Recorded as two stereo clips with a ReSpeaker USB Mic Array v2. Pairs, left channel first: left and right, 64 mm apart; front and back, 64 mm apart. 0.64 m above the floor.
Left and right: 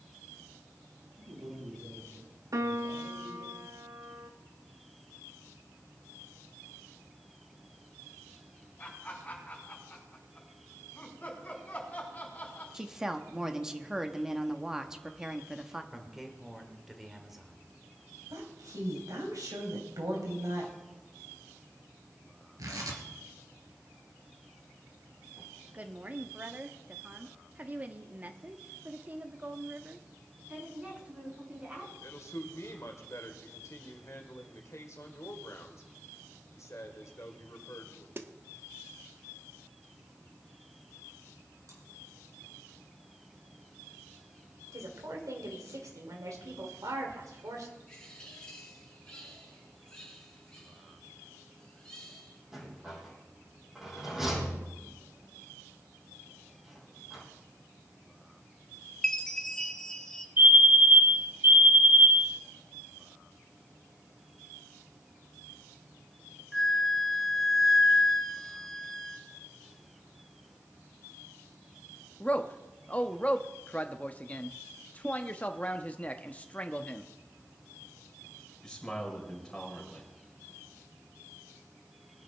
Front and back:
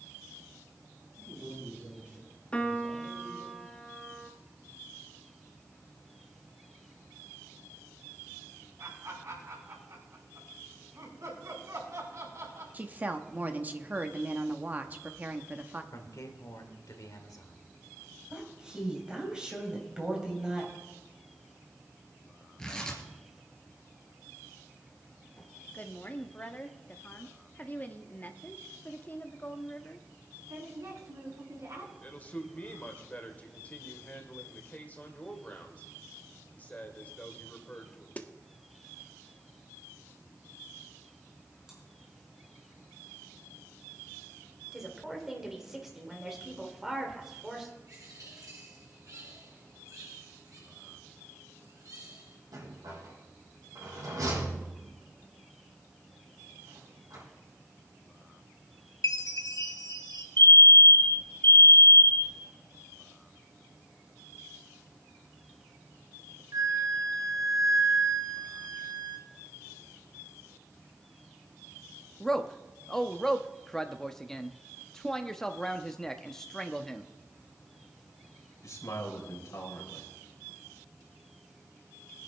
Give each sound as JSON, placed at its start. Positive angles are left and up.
{"t": 1.2, "sound": "a man speaking", "azimuth_deg": -110, "distance_m": 7.5}
{"t": 2.5, "sound": "a piano", "azimuth_deg": -70, "distance_m": 1.0}
{"t": 8.8, "sound": "laughter", "azimuth_deg": 155, "distance_m": 5.5}
{"t": 12.7, "sound": "a woman speaking", "azimuth_deg": -165, "distance_m": 1.0}
{"t": 15.9, "sound": "a man speaking", "azimuth_deg": -5, "distance_m": 1.9}
{"t": 18.3, "sound": "a woman speaking", "azimuth_deg": -105, "distance_m": 3.0}
{"t": 22.6, "sound": "tearing paper", "azimuth_deg": -80, "distance_m": 3.0}
{"t": 25.7, "sound": "a woman speaking", "azimuth_deg": -40, "distance_m": 1.0}
{"t": 30.5, "sound": "a woman speaking", "azimuth_deg": -160, "distance_m": 6.5}
{"t": 32.0, "sound": "a man speaking", "azimuth_deg": 60, "distance_m": 2.0}
{"t": 38.2, "sound": "a snare drum", "azimuth_deg": -55, "distance_m": 0.7}
{"t": 41.7, "sound": "chewing", "azimuth_deg": -100, "distance_m": 5.0}
{"t": 44.7, "sound": "a woman speaking", "azimuth_deg": -95, "distance_m": 2.5}
{"t": 47.9, "sound": "a bird", "azimuth_deg": 165, "distance_m": 4.0}
{"t": 52.5, "sound": "a rattle", "azimuth_deg": -170, "distance_m": 5.5}
{"t": 59.0, "sound": "a chime", "azimuth_deg": 10, "distance_m": 0.9}
{"t": 60.4, "sound": "a fire alarm", "azimuth_deg": -45, "distance_m": 3.0}
{"t": 66.5, "sound": "a flute", "azimuth_deg": 175, "distance_m": 1.2}
{"t": 72.2, "sound": "a man speaking", "azimuth_deg": 70, "distance_m": 0.6}
{"t": 78.6, "sound": "a man speaking", "azimuth_deg": 10, "distance_m": 3.5}